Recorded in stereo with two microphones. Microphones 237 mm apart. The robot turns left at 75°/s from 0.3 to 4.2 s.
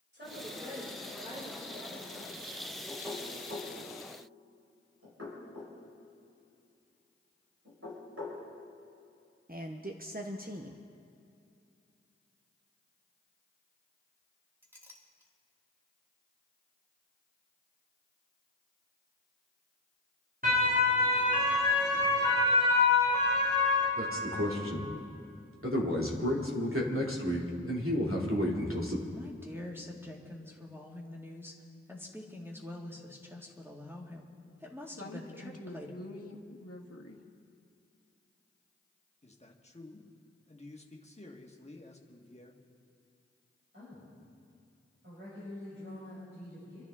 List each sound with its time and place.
0.1 s a woman speaking: 135° right, 6.5 m; by 2.5 s 60° left, 6.5 m
2.9 s knocking: centre (ahead or behind), 5.5 m; by 8.4 s 80° right, 5.5 m
9.5 s a man speaking: 40° right (ahead or behind), 0.8 m
14.6 s a clink: 10° right (ahead or behind), 2 m
20.4 s a siren: 35° right (ahead or behind), 3 m; by 23.9 s 20° right (ahead or behind), 5.5 m
24.0 s a man speaking: 60° right (ahead or behind), 2.5 m
29.1 s a woman speaking: 10° right (ahead or behind), 2 m
34.9 s a woman speaking: 80° left, 1.7 m
39.2 s a man speaking: 30° left (ahead or behind), 1.7 m
43.7 s a woman speaking: 55° right (ahead or behind), 7 m